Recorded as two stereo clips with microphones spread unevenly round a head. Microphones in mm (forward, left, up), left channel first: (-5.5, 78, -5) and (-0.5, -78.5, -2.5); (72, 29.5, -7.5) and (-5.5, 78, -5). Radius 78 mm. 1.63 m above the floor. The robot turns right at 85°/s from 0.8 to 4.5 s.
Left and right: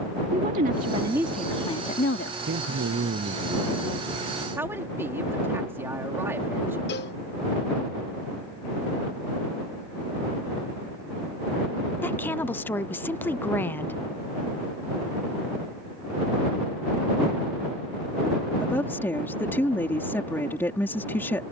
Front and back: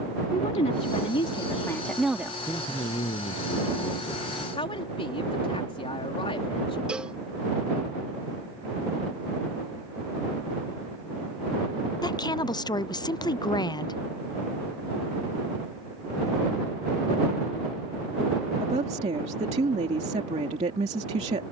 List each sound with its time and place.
0.3 s a woman speaking: 45° right; by 2.3 s 85° left
2.4 s a man speaking: 120° right; by 4.5 s 55° left
4.6 s a woman speaking: 10° right
6.9 s a cowbell: 70° left
12.0 s a woman speaking: 15° left
18.6 s a woman speaking: 170° left